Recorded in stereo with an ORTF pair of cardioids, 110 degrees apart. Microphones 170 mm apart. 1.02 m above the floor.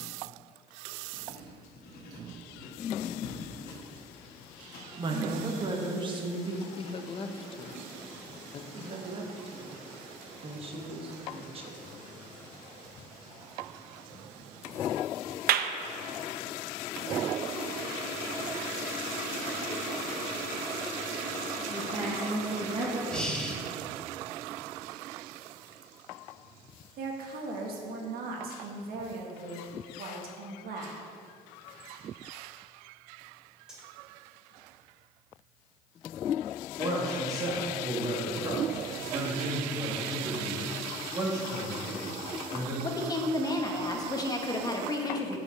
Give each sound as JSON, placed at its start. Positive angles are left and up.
{"t": 1.1, "sound": "writing", "azimuth_deg": 65, "distance_m": 1.3}
{"t": 5.0, "sound": "a woman speaking", "azimuth_deg": -30, "distance_m": 0.9}
{"t": 6.8, "sound": "a woman speaking", "azimuth_deg": 35, "distance_m": 0.6}
{"t": 8.7, "sound": "a woman speaking", "azimuth_deg": -35, "distance_m": 1.2}
{"t": 15.5, "sound": "a clap", "azimuth_deg": -60, "distance_m": 0.5}
{"t": 21.7, "sound": "a woman speaking", "azimuth_deg": -25, "distance_m": 1.2}
{"t": 23.1, "sound": "breathing", "azimuth_deg": 5, "distance_m": 0.9}
{"t": 27.0, "sound": "a woman speaking", "azimuth_deg": -65, "distance_m": 1.4}
{"t": 33.7, "sound": "cutlery clinking", "azimuth_deg": -5, "distance_m": 2.5}
{"t": 36.8, "sound": "a man speaking", "azimuth_deg": -20, "distance_m": 1.8}
{"t": 42.8, "sound": "a woman speaking", "azimuth_deg": 20, "distance_m": 1.0}